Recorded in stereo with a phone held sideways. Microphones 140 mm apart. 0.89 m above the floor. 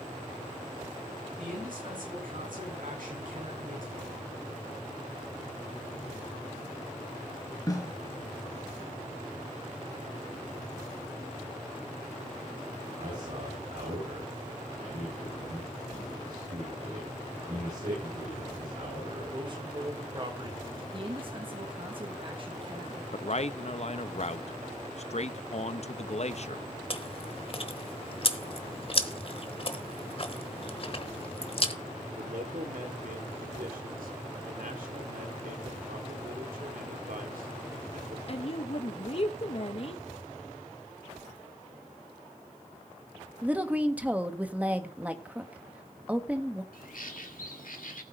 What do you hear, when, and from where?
1.4 s a man speaking: 75° right (ahead or behind), 8 m
7.7 s a snare drum: 25° left (ahead or behind), 3.5 m
13.0 s a man speaking: 85° right, 7 m
19.3 s a man speaking: 35° right (ahead or behind), 3.5 m
20.9 s a man speaking: 35° right (ahead or behind), 1.2 m
23.1 s a man speaking: 50° left (ahead or behind), 0.6 m
26.9 s chewing: 40° left (ahead or behind), 1.0 m
32.2 s a man speaking: 80° right, 2.5 m
38.3 s a woman speaking: 45° left (ahead or behind), 1.1 m
43.4 s a woman speaking: 10° right (ahead or behind), 1.4 m
46.7 s a bird: 75° left (ahead or behind), 2 m